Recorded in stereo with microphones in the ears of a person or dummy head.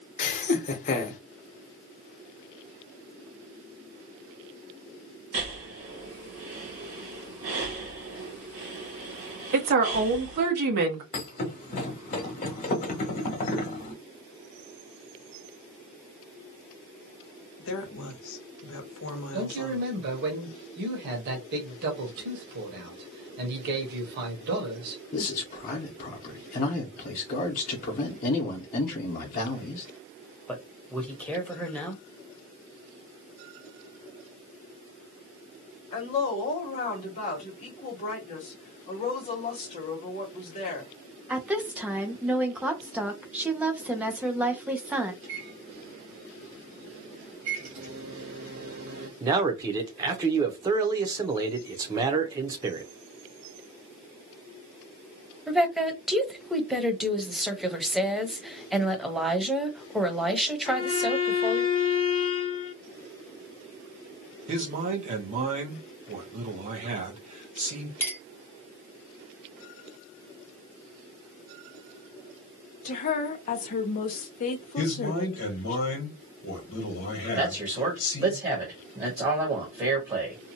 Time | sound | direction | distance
0.2 | laughter | 40° left (ahead or behind) | 0.9 m
5.3 | breathing | 70° right (ahead or behind) | 1.5 m
9.5 | a woman speaking | 50° right (ahead or behind) | 1.0 m
11.1 | a thud | 35° left (ahead or behind) | 1.3 m
17.6 | a woman speaking | 65° left (ahead or behind) | 0.9 m
19.3 | a man speaking | 65° right (ahead or behind) | 1.0 m
25.1 | a man speaking | 45° left (ahead or behind) | 0.8 m
30.5 | a man speaking | 5° left (ahead or behind) | 0.8 m
35.9 | a woman speaking | 40° left (ahead or behind) | 1.1 m
41.3 | a woman speaking | 5° right (ahead or behind) | 0.5 m
45.2 | a microwave | 75° right (ahead or behind) | 1.4 m
49.2 | a man speaking | 25° right (ahead or behind) | 0.6 m
55.5 | a woman speaking | 5° right (ahead or behind) | 0.7 m
60.7 | a violin | 35° left (ahead or behind) | 0.9 m
64.5 | a man speaking | 35° right (ahead or behind) | 0.8 m
68.0 | a clink | 10° left (ahead or behind) | 0.5 m
72.8 | a woman speaking | 40° left (ahead or behind) | 0.6 m
74.8 | a man speaking | 55° left (ahead or behind) | 1.2 m
77.3 | a man speaking | 20° right (ahead or behind) | 1.2 m